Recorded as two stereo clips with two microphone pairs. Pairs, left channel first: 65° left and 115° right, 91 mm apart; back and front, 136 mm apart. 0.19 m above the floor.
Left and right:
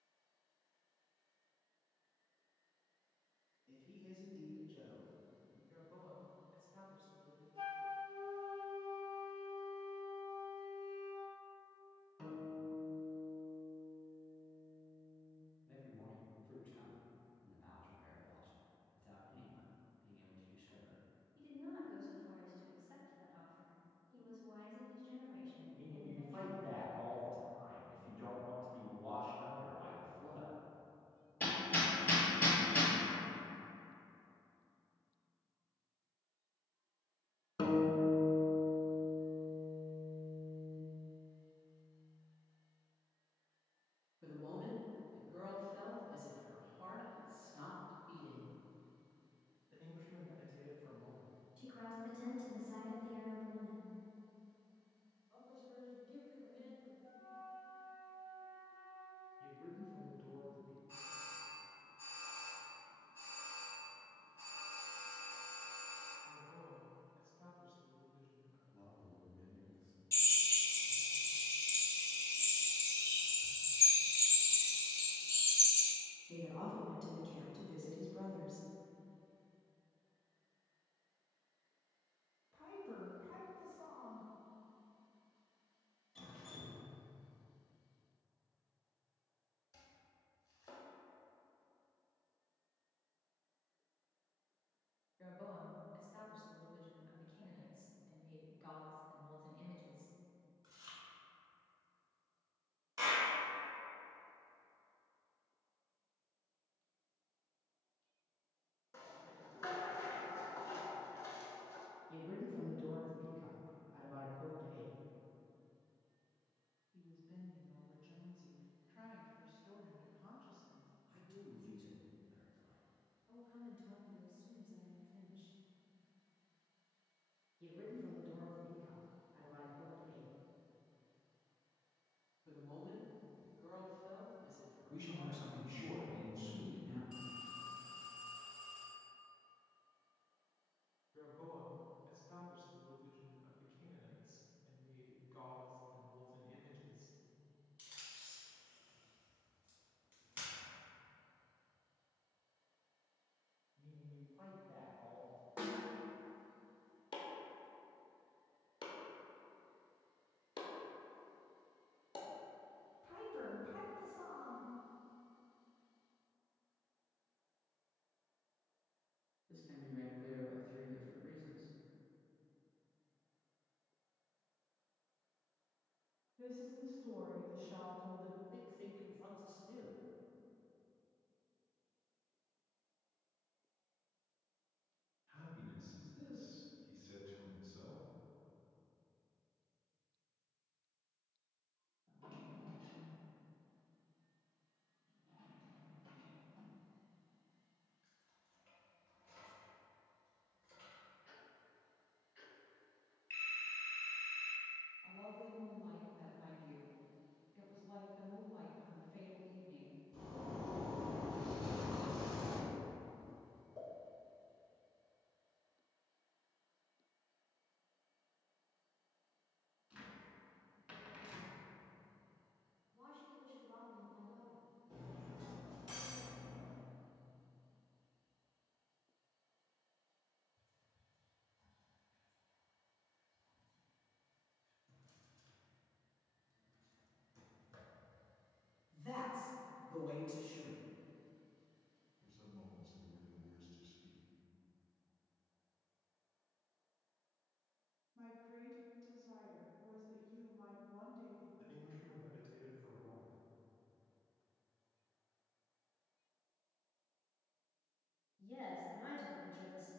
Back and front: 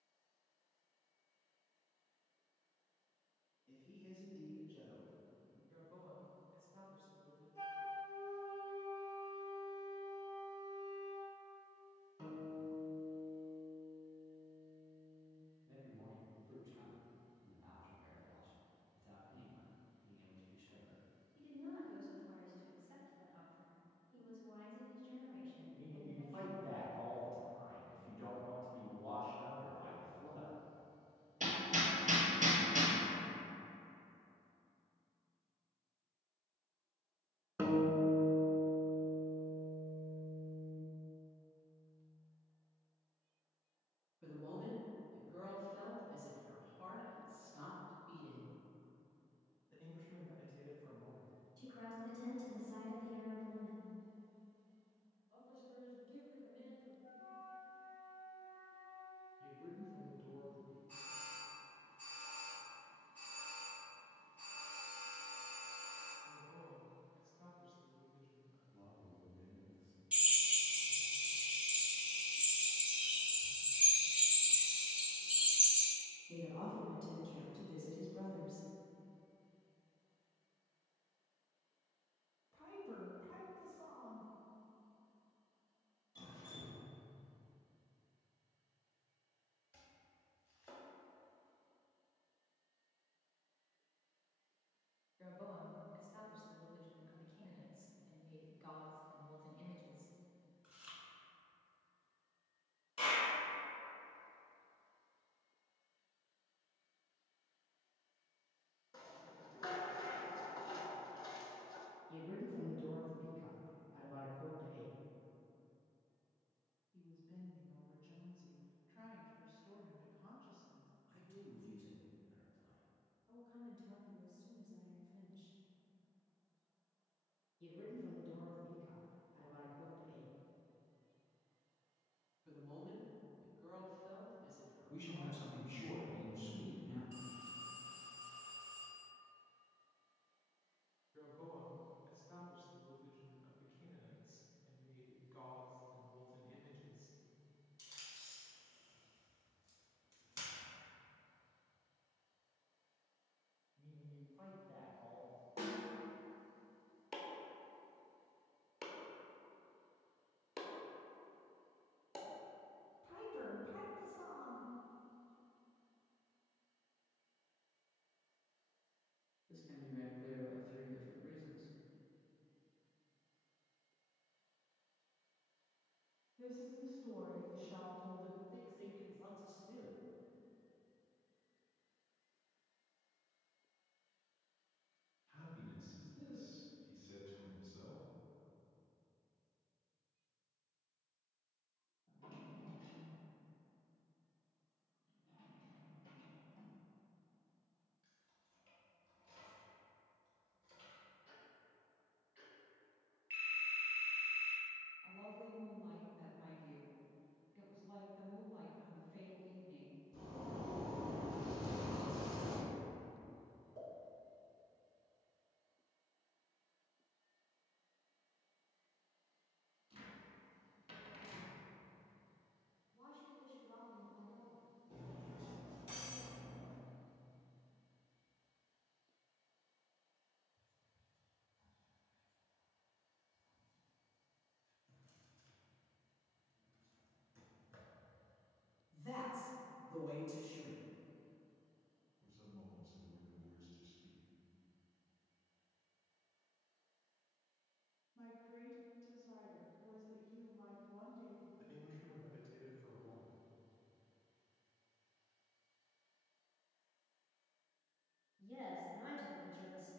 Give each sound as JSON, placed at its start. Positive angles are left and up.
{"t": 3.7, "sound": "a man speaking", "azimuth_deg": -130, "distance_m": 1.2}
{"t": 5.7, "sound": "a woman speaking", "azimuth_deg": -60, "distance_m": 1.1}
{"t": 7.5, "sound": "a flute", "azimuth_deg": -115, "distance_m": 0.9}
{"t": 12.2, "sound": "a guitar", "azimuth_deg": -15, "distance_m": 1.1}
{"t": 15.7, "sound": "a man speaking", "azimuth_deg": 15, "distance_m": 1.2}
{"t": 21.4, "sound": "a woman speaking", "azimuth_deg": -145, "distance_m": 2.0}
{"t": 25.7, "sound": "a man speaking", "azimuth_deg": 180, "distance_m": 1.8}
{"t": 31.4, "sound": "hammering", "azimuth_deg": -5, "distance_m": 0.9}
{"t": 37.6, "sound": "a guitar", "azimuth_deg": 70, "distance_m": 0.5}
{"t": 44.2, "sound": "a woman speaking", "azimuth_deg": -80, "distance_m": 1.9}
{"t": 49.7, "sound": "a man speaking", "azimuth_deg": -135, "distance_m": 1.1}
{"t": 51.6, "sound": "a woman speaking", "azimuth_deg": -45, "distance_m": 1.8}
{"t": 55.3, "sound": "a man speaking", "azimuth_deg": -25, "distance_m": 1.8}
{"t": 57.0, "sound": "a flute", "azimuth_deg": -175, "distance_m": 0.9}
{"t": 59.4, "sound": "a man speaking", "azimuth_deg": -25, "distance_m": 1.8}
{"t": 60.9, "sound": "a doorbell", "azimuth_deg": -130, "distance_m": 1.7}
{"t": 66.2, "sound": "a woman speaking", "azimuth_deg": -105, "distance_m": 1.0}
{"t": 68.7, "sound": "a man speaking", "azimuth_deg": 20, "distance_m": 1.2}
{"t": 70.1, "sound": "a drill", "azimuth_deg": 75, "distance_m": 0.5}
{"t": 76.3, "sound": "a woman speaking", "azimuth_deg": 155, "distance_m": 1.3}
{"t": 82.5, "sound": "a woman speaking", "azimuth_deg": -145, "distance_m": 1.0}
{"t": 86.2, "sound": "dripping", "azimuth_deg": 150, "distance_m": 0.6}
{"t": 89.7, "sound": "chopping", "azimuth_deg": 105, "distance_m": 1.0}
{"t": 95.2, "sound": "a woman speaking", "azimuth_deg": 120, "distance_m": 1.0}
{"t": 100.6, "sound": "chewing", "azimuth_deg": -85, "distance_m": 0.8}
{"t": 103.0, "sound": "a clap", "azimuth_deg": -150, "distance_m": 1.3}
{"t": 108.9, "sound": "a rattle", "azimuth_deg": 125, "distance_m": 0.5}
{"t": 112.1, "sound": "a man speaking", "azimuth_deg": -165, "distance_m": 1.8}
{"t": 116.9, "sound": "a woman speaking", "azimuth_deg": -165, "distance_m": 1.3}
{"t": 121.1, "sound": "a man speaking", "azimuth_deg": -110, "distance_m": 1.8}
{"t": 123.3, "sound": "a woman speaking", "azimuth_deg": -50, "distance_m": 1.3}
{"t": 127.6, "sound": "a man speaking", "azimuth_deg": -165, "distance_m": 1.5}
{"t": 132.4, "sound": "a woman speaking", "azimuth_deg": 80, "distance_m": 1.2}
{"t": 134.9, "sound": "a man speaking", "azimuth_deg": -125, "distance_m": 1.5}
{"t": 137.1, "sound": "a phone ringing", "azimuth_deg": 165, "distance_m": 1.0}
{"t": 141.1, "sound": "a woman speaking", "azimuth_deg": 115, "distance_m": 1.2}
{"t": 147.8, "sound": "tape being pulled", "azimuth_deg": -55, "distance_m": 1.3}
{"t": 153.8, "sound": "a man speaking", "azimuth_deg": -70, "distance_m": 1.2}
{"t": 155.6, "sound": "a snare drum", "azimuth_deg": -40, "distance_m": 1.5}
{"t": 157.1, "sound": "chopping", "azimuth_deg": 90, "distance_m": 0.7}
{"t": 163.0, "sound": "a woman speaking", "azimuth_deg": -25, "distance_m": 1.8}
{"t": 169.5, "sound": "a man speaking", "azimuth_deg": 115, "distance_m": 1.0}
{"t": 176.4, "sound": "a woman speaking", "azimuth_deg": -85, "distance_m": 1.1}
{"t": 178.4, "sound": "a man speaking", "azimuth_deg": 125, "distance_m": 1.3}
{"t": 185.3, "sound": "a man speaking", "azimuth_deg": -130, "distance_m": 1.8}
{"t": 192.1, "sound": "a drawer", "azimuth_deg": -130, "distance_m": 1.4}
{"t": 198.0, "sound": "keys jangling", "azimuth_deg": -50, "distance_m": 1.7}
{"t": 201.2, "sound": "ticking", "azimuth_deg": -65, "distance_m": 1.8}
{"t": 203.3, "sound": "a phone ringing", "azimuth_deg": 55, "distance_m": 0.7}
{"t": 205.0, "sound": "a woman speaking", "azimuth_deg": 50, "distance_m": 1.1}
{"t": 210.1, "sound": "a zipper", "azimuth_deg": 155, "distance_m": 1.7}
{"t": 213.8, "sound": "a pop", "azimuth_deg": -120, "distance_m": 1.6}
{"t": 219.9, "sound": "a cupboard door", "azimuth_deg": -40, "distance_m": 0.6}
{"t": 222.9, "sound": "a woman speaking", "azimuth_deg": -165, "distance_m": 1.7}
{"t": 224.9, "sound": "cutlery clinking", "azimuth_deg": -145, "distance_m": 1.9}
{"t": 230.6, "sound": "whispering", "azimuth_deg": 150, "distance_m": 1.2}
{"t": 234.9, "sound": "a drawer", "azimuth_deg": -70, "distance_m": 0.8}
{"t": 238.9, "sound": "a man speaking", "azimuth_deg": 135, "distance_m": 1.2}
{"t": 242.2, "sound": "a man speaking", "azimuth_deg": -10, "distance_m": 1.0}
{"t": 248.2, "sound": "a woman speaking", "azimuth_deg": -125, "distance_m": 1.7}
{"t": 251.6, "sound": "a man speaking", "azimuth_deg": 115, "distance_m": 1.1}
{"t": 258.4, "sound": "a woman speaking", "azimuth_deg": 50, "distance_m": 1.1}